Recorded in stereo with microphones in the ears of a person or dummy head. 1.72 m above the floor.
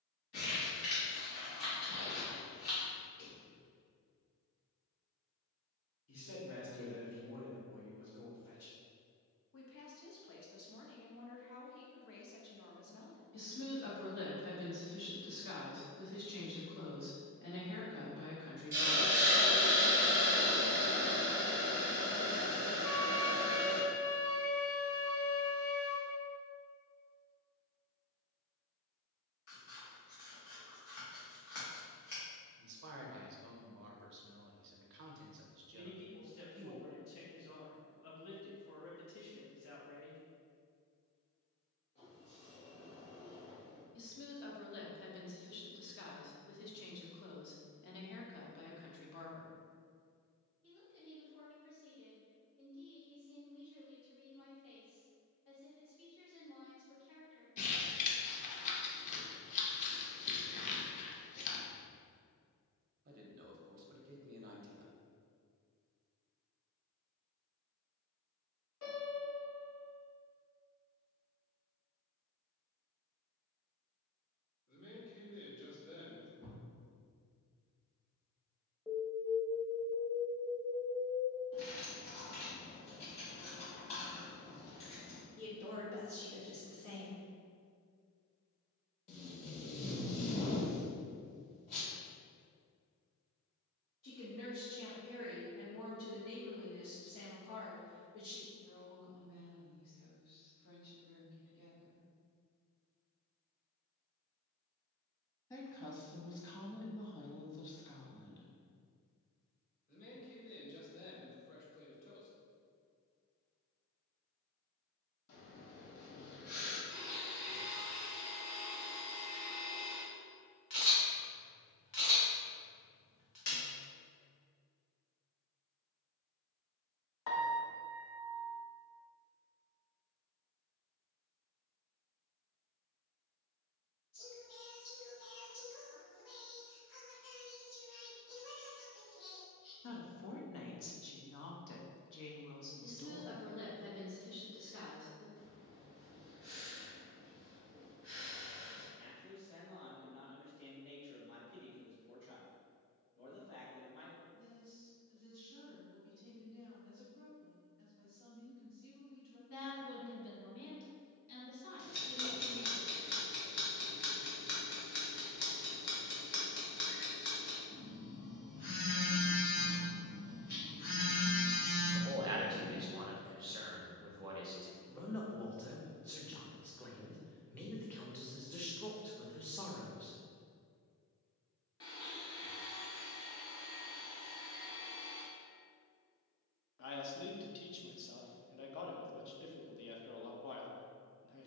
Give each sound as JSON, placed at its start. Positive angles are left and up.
{"t": 0.3, "sound": "crumpling", "side_deg": 70, "distance_m": 1.6}
{"t": 1.9, "sound": "a gunshot", "side_deg": 60, "distance_m": 1.5}
{"t": 3.2, "sound": "a drawer", "side_deg": 55, "distance_m": 1.9}
{"t": 6.1, "sound": "a man speaking", "side_deg": 85, "distance_m": 1.7}
{"t": 9.5, "sound": "a woman speaking", "side_deg": 65, "distance_m": 0.8}
{"t": 13.3, "sound": "a woman speaking", "side_deg": 55, "distance_m": 1.1}
{"t": 18.7, "sound": "a hiss", "side_deg": -15, "distance_m": 0.5}
{"t": 22.8, "sound": "a flute", "side_deg": 70, "distance_m": 1.6}
{"t": 29.5, "sound": "scissors", "side_deg": 55, "distance_m": 1.2}
{"t": 32.6, "sound": "a man speaking", "side_deg": -65, "distance_m": 0.5}
{"t": 35.7, "sound": "a man speaking", "side_deg": 75, "distance_m": 0.8}
{"t": 42.0, "sound": "a sliding door", "side_deg": 35, "distance_m": 1.0}
{"t": 44.0, "sound": "a woman speaking", "side_deg": 55, "distance_m": 0.8}
{"t": 50.6, "sound": "a woman speaking", "side_deg": 75, "distance_m": 1.6}
{"t": 57.6, "sound": "crumpling", "side_deg": 40, "distance_m": 0.7}
{"t": 63.0, "sound": "a man speaking", "side_deg": -45, "distance_m": 0.6}
{"t": 68.8, "sound": "a piano", "side_deg": 85, "distance_m": 1.7}
{"t": 74.7, "sound": "a man speaking", "side_deg": 85, "distance_m": 1.8}
{"t": 76.4, "sound": "a thud", "side_deg": 15, "distance_m": 1.9}
{"t": 78.9, "sound": "an alarm", "side_deg": 5, "distance_m": 0.7}
{"t": 81.5, "sound": "cutlery clinking", "side_deg": 35, "distance_m": 1.6}
{"t": 85.4, "sound": "a woman speaking", "side_deg": 75, "distance_m": 1.5}
{"t": 89.1, "sound": "tape being pulled", "side_deg": 35, "distance_m": 1.0}
{"t": 94.0, "sound": "a woman speaking", "side_deg": 55, "distance_m": 1.0}
{"t": 98.6, "sound": "a woman speaking", "side_deg": 70, "distance_m": 1.0}
{"t": 105.5, "sound": "a woman speaking", "side_deg": 20, "distance_m": 1.0}
{"t": 109.9, "sound": "a man speaking", "side_deg": 45, "distance_m": 1.3}
{"t": 115.3, "sound": "breathing", "side_deg": 55, "distance_m": 0.9}
{"t": 116.9, "sound": "a blender", "side_deg": 20, "distance_m": 1.7}
{"t": 120.7, "sound": "a camera shutter", "side_deg": 30, "distance_m": 1.1}
{"t": 123.5, "sound": "a snare drum", "side_deg": 55, "distance_m": 0.9}
{"t": 127.3, "sound": "a piano", "side_deg": 70, "distance_m": 0.7}
{"t": 134.1, "sound": "singing", "side_deg": 60, "distance_m": 1.3}
{"t": 139.8, "sound": "a woman speaking", "side_deg": 70, "distance_m": 0.7}
{"t": 142.8, "sound": "a woman speaking", "side_deg": 75, "distance_m": 1.2}
{"t": 145.3, "sound": "breathing", "side_deg": 65, "distance_m": 1.7}
{"t": 148.9, "sound": "a man speaking", "side_deg": 30, "distance_m": 1.1}
{"t": 154.3, "sound": "a woman speaking", "side_deg": 50, "distance_m": 1.6}
{"t": 159.5, "sound": "a woman speaking", "side_deg": 40, "distance_m": 2.0}
{"t": 161.8, "sound": "ticking", "side_deg": 55, "distance_m": 0.7}
{"t": 167.7, "sound": "a phone buzzing", "side_deg": 55, "distance_m": 0.8}
{"t": 171.9, "sound": "a man speaking", "side_deg": -25, "distance_m": 0.5}
{"t": 174.9, "sound": "a man speaking", "side_deg": 10, "distance_m": 0.6}
{"t": 181.8, "sound": "a blender", "side_deg": 20, "distance_m": 0.7}
{"t": 186.8, "sound": "a man speaking", "side_deg": 70, "distance_m": 0.7}